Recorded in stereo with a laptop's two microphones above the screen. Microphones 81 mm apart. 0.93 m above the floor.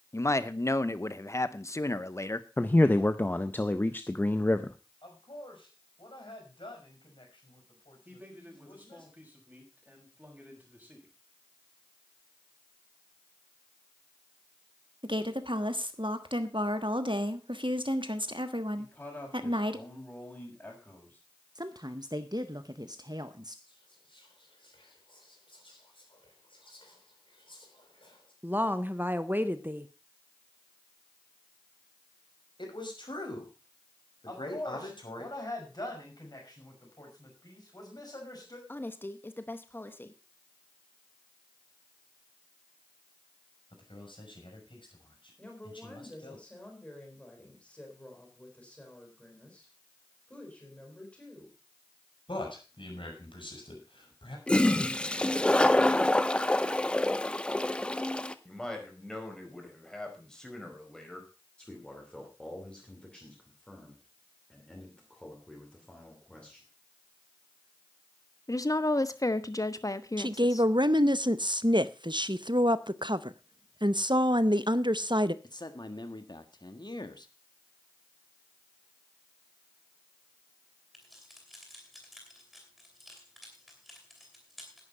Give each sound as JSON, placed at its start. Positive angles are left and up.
{"t": 0.1, "sound": "a man speaking", "side_deg": 35, "distance_m": 0.8}
{"t": 2.6, "sound": "a man speaking", "side_deg": 25, "distance_m": 0.5}
{"t": 5.0, "sound": "a man speaking", "side_deg": 85, "distance_m": 5.5}
{"t": 8.1, "sound": "a man speaking", "side_deg": -20, "distance_m": 6.5}
{"t": 15.0, "sound": "a woman speaking", "side_deg": -75, "distance_m": 1.3}
{"t": 18.8, "sound": "a man speaking", "side_deg": 20, "distance_m": 5.5}
{"t": 21.6, "sound": "a woman speaking", "side_deg": -55, "distance_m": 0.9}
{"t": 23.7, "sound": "whispering", "side_deg": 80, "distance_m": 5.5}
{"t": 28.4, "sound": "a woman speaking", "side_deg": -25, "distance_m": 0.8}
{"t": 32.6, "sound": "a man speaking", "side_deg": 70, "distance_m": 5.5}
{"t": 34.3, "sound": "a man speaking", "side_deg": 50, "distance_m": 5.5}
{"t": 38.7, "sound": "a woman speaking", "side_deg": 25, "distance_m": 1.0}
{"t": 43.7, "sound": "a man speaking", "side_deg": 75, "distance_m": 6.5}
{"t": 45.4, "sound": "a woman speaking", "side_deg": 15, "distance_m": 4.5}
{"t": 52.3, "sound": "a man speaking", "side_deg": 80, "distance_m": 6.0}
{"t": 54.5, "sound": "a toilet flushing", "side_deg": 10, "distance_m": 0.7}
{"t": 58.5, "sound": "a man speaking", "side_deg": 5, "distance_m": 5.0}
{"t": 61.6, "sound": "a man speaking", "side_deg": 10, "distance_m": 2.5}
{"t": 68.5, "sound": "a woman speaking", "side_deg": 45, "distance_m": 1.1}
{"t": 70.2, "sound": "a woman speaking", "side_deg": -65, "distance_m": 0.7}
{"t": 75.4, "sound": "a man speaking", "side_deg": 60, "distance_m": 1.7}
{"t": 80.9, "sound": "keys jangling", "side_deg": 0, "distance_m": 4.0}